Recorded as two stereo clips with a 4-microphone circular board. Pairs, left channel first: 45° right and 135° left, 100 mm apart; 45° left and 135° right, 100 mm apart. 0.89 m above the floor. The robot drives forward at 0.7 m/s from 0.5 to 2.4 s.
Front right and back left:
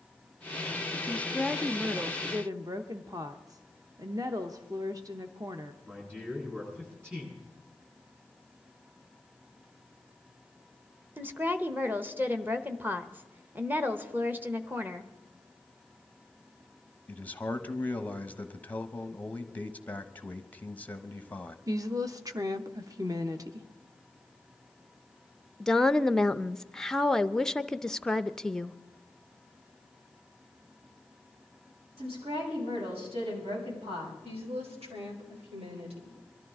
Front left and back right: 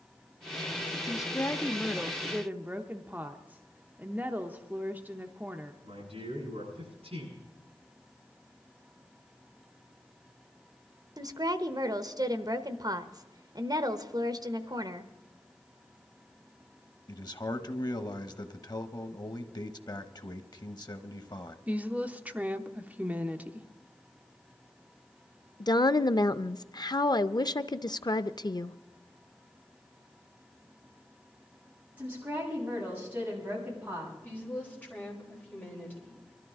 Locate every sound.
1.0 s a woman speaking: 20° left, 0.8 m; by 5.7 s 160° left, 0.8 m
5.8 s a man speaking: 155° right, 10 m
11.2 s a woman speaking: 160° right, 1.0 m
17.1 s a man speaking: 20° left, 1.0 m
21.7 s a woman speaking: 160° left, 0.9 m
25.6 s a woman speaking: 35° left, 0.5 m
32.0 s a woman speaking: 155° left, 7.5 m
34.2 s a woman speaking: 120° left, 4 m